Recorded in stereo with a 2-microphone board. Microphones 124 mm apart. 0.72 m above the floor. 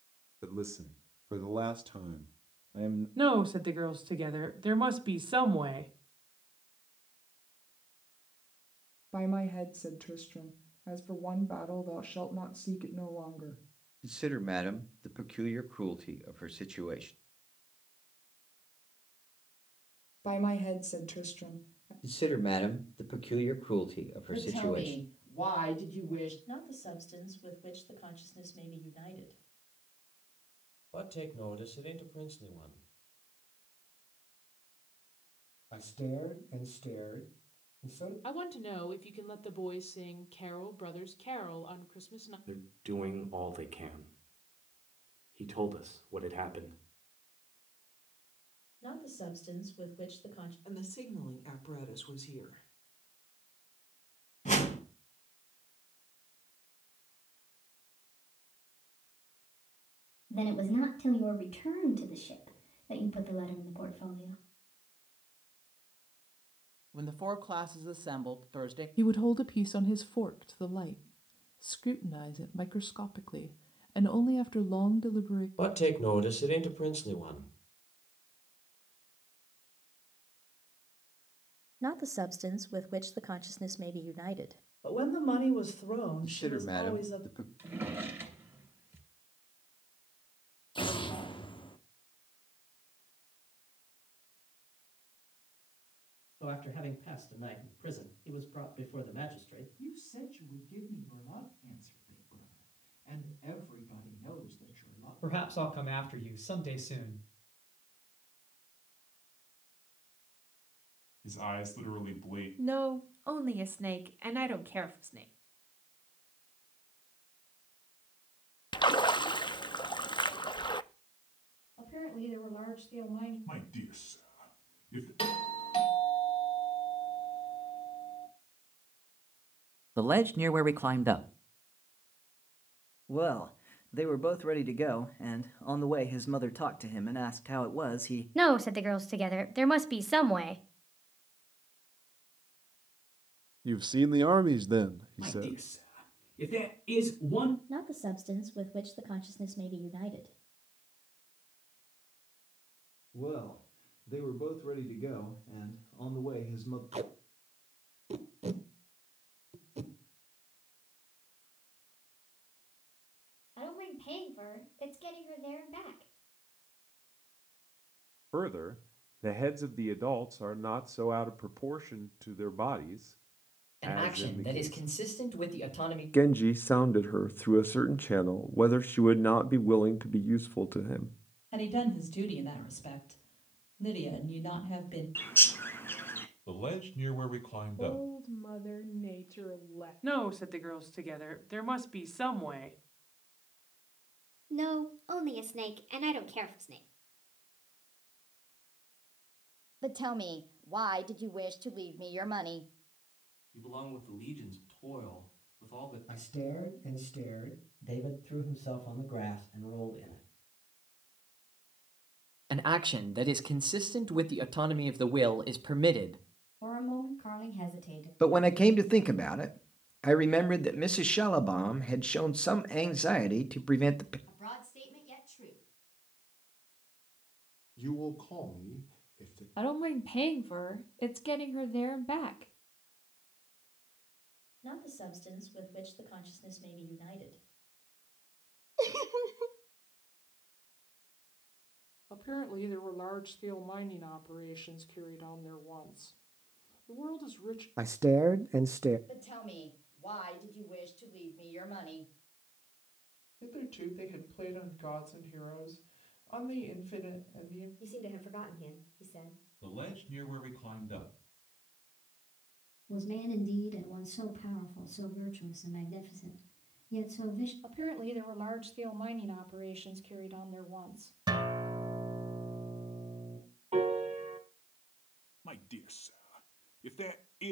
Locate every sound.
0.4 s a man speaking: 20° right (ahead or behind), 1.4 m; by 3.1 s 55° right (ahead or behind), 0.8 m
3.2 s a woman speaking: 40° right (ahead or behind), 1.5 m
9.1 s a woman speaking: 10° left (ahead or behind), 1.4 m
14.0 s a man speaking: 5° right (ahead or behind), 1.0 m
20.2 s a woman speaking: 75° left (ahead or behind), 3 m
22.0 s a man speaking: 50° left (ahead or behind), 2 m
24.3 s a woman speaking: 80° left, 7 m
26.5 s a woman speaking: 70° left (ahead or behind), 3.5 m
30.9 s a man speaking: 55° left (ahead or behind), 3 m
35.7 s a man speaking: 65° left (ahead or behind), 5 m
38.2 s a woman speaking: 55° left (ahead or behind), 1.7 m
42.5 s a man speaking: 70° right (ahead or behind), 2 m
48.8 s a woman speaking: 60° left (ahead or behind), 3.5 m
50.6 s a woman speaking: 55° left (ahead or behind), 3 m
54.5 s a whoosh: 80° left, 3.5 m
60.3 s a woman speaking: 75° left (ahead or behind), 4 m
66.9 s a woman speaking: 40° right (ahead or behind), 1.0 m
69.0 s a woman speaking: 40° left (ahead or behind), 0.6 m
75.6 s a man speaking: 65° left (ahead or behind), 2.5 m
81.8 s a woman speaking: 25° right (ahead or behind), 0.8 m
84.8 s a woman speaking: 75° left (ahead or behind), 3 m
86.2 s a man speaking: 40° left (ahead or behind), 1.2 m
87.6 s a drawer: 20° right (ahead or behind), 2.5 m
90.8 s an explosion: 40° left (ahead or behind), 0.9 m
96.4 s a man speaking: 80° left, 7.5 m
99.8 s a woman speaking: 80° left, 7 m
105.2 s a man speaking: 75° left (ahead or behind), 4 m
111.2 s a man speaking: 80° left, 4 m
112.6 s a woman speaking: 15° right (ahead or behind), 1.4 m
118.7 s a splash: 40° left (ahead or behind), 0.5 m
121.8 s a woman speaking: 70° left (ahead or behind), 6.5 m
123.5 s a man speaking: 80° left, 6.5 m
125.2 s a doorbell: 50° left (ahead or behind), 3 m
130.0 s a man speaking: 20° right (ahead or behind), 0.7 m
133.1 s a man speaking: 15° left (ahead or behind), 0.9 m
138.3 s a woman speaking: centre (ahead or behind), 1.1 m
143.7 s a man speaking: 40° right (ahead or behind), 0.5 m
145.2 s a man speaking: 80° left, 6.5 m
147.7 s a woman speaking: 45° right (ahead or behind), 1.4 m
153.1 s a man speaking: 60° left (ahead or behind), 2 m
156.9 s tape being pulled: 60° right (ahead or behind), 1.1 m
163.6 s a woman speaking: 65° left (ahead or behind), 3.5 m
168.3 s a man speaking: 25° right (ahead or behind), 0.6 m
173.8 s a man speaking: 70° left (ahead or behind), 4 m
176.1 s a man speaking: 20° left (ahead or behind), 0.8 m
181.5 s a woman speaking: 75° left (ahead or behind), 5 m
185.2 s a bird: 15° left (ahead or behind), 1.1 m
186.5 s a man speaking: 75° left (ahead or behind), 2.5 m
187.8 s a woman speaking: 25° left (ahead or behind), 1.4 m
190.0 s a woman speaking: 5° left (ahead or behind), 1.4 m
194.5 s a woman speaking: 70° right (ahead or behind), 1.8 m
199.8 s a woman speaking: 35° right (ahead or behind), 0.9 m
203.5 s a man speaking: 75° left (ahead or behind), 6 m
206.1 s a man speaking: 85° left, 9 m
207.8 s a man speaking: 75° left (ahead or behind), 5 m
212.5 s a man speaking: 40° right (ahead or behind), 1.1 m
216.6 s a woman speaking: 85° left, 5 m
218.2 s a man speaking: 10° left (ahead or behind), 0.9 m
224.3 s a woman speaking: 80° left, 5.5 m
227.8 s a man speaking: 40° left (ahead or behind), 2.5 m
229.6 s a woman speaking: 50° left (ahead or behind), 1.1 m
234.6 s a woman speaking: 70° left (ahead or behind), 4.5 m
238.8 s a giggle: 30° right (ahead or behind), 0.6 m
242.1 s a woman speaking: 40° left (ahead or behind), 1.8 m
247.8 s a man speaking: 25° right (ahead or behind), 0.6 m
249.1 s a woman speaking: 65° left (ahead or behind), 4 m
253.4 s a woman speaking: 65° left (ahead or behind), 4 m
257.8 s a woman speaking: 70° left (ahead or behind), 3.5 m
259.6 s a man speaking: 85° left, 9 m
262.9 s a woman speaking: 80° left, 7.5 m
267.6 s a woman speaking: 55° right (ahead or behind), 2.5 m
271.3 s a guitar: 35° right (ahead or behind), 3.5 m
273.7 s a piano: 60° right (ahead or behind), 2.5 m
275.4 s a man speaking: 60° left (ahead or behind), 1.0 m